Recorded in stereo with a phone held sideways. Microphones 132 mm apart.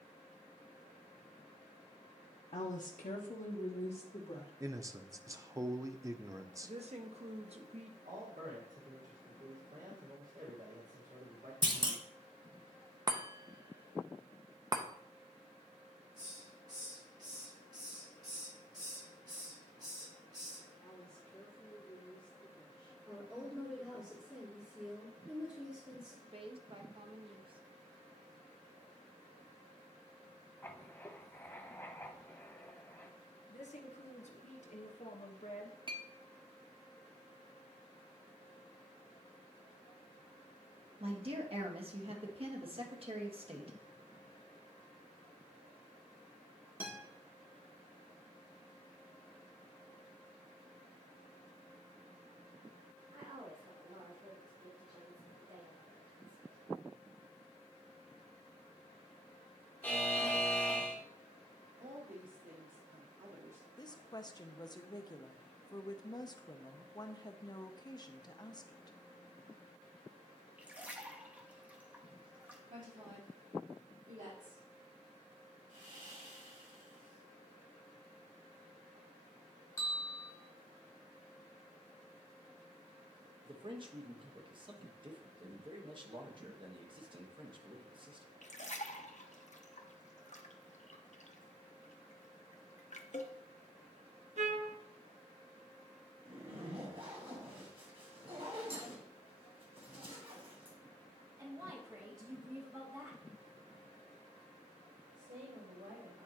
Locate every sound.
2.5 s a woman speaking: 55° left (ahead or behind), 0.6 m; by 4.5 s 45° left (ahead or behind), 1.9 m
4.6 s a man speaking: 25° right (ahead or behind), 0.5 m
6.6 s a woman speaking: 55° right (ahead or behind), 1.0 m
8.0 s a man speaking: 80° right, 1.6 m
11.6 s a clunk: 35° right (ahead or behind), 0.9 m
13.1 s a chime: 30° right (ahead or behind), 0.8 m
16.2 s a hiss: 30° right (ahead or behind), 2.5 m
20.8 s a woman speaking: 10° left (ahead or behind), 3 m
23.1 s a woman speaking: 5° right (ahead or behind), 3 m
26.2 s a woman speaking: 45° right (ahead or behind), 0.9 m
30.6 s writing: 15° left (ahead or behind), 0.8 m
33.5 s a woman speaking: 65° left (ahead or behind), 1.2 m
35.9 s a clink: 35° right (ahead or behind), 0.9 m
41.0 s a woman speaking: 45° right (ahead or behind), 1.4 m
46.8 s a guitar: 15° right (ahead or behind), 1.9 m
53.1 s a woman speaking: 80° right, 2.5 m
59.8 s a buzzer: 15° left (ahead or behind), 1.7 m
61.8 s a woman speaking: 85° right, 1.0 m
63.8 s a woman speaking: 30° left (ahead or behind), 0.6 m
70.6 s a splash: 10° right (ahead or behind), 1.0 m
72.7 s a woman speaking: 75° right (ahead or behind), 3 m
75.7 s sawing: 70° right (ahead or behind), 3 m
79.8 s a bell: 25° left (ahead or behind), 1.5 m
83.5 s a man speaking: 40° right (ahead or behind), 1.2 m
88.4 s a splash: 65° left (ahead or behind), 0.8 m
94.4 s a trumpet: 60° right (ahead or behind), 1.0 m
96.2 s a zipper: 45° right (ahead or behind), 2 m
101.4 s a woman speaking: 25° right (ahead or behind), 2.5 m
105.2 s a woman speaking: 75° right (ahead or behind), 1.8 m